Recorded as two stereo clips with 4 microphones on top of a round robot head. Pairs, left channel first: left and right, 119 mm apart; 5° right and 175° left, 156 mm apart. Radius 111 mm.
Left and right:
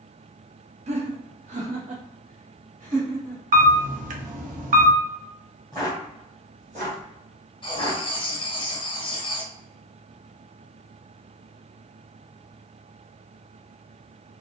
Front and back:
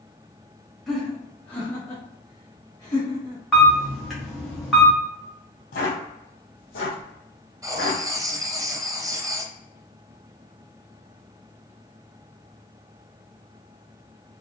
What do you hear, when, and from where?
0.9 s laughter: 95° right, 0.9 m; by 3.4 s 75° right, 2 m
3.5 s a camera shutter: 95° right, 0.7 m
5.7 s footsteps: 20° right, 1.5 m; by 8.0 s 45° right, 2.5 m
7.6 s writing: 115° left, 0.8 m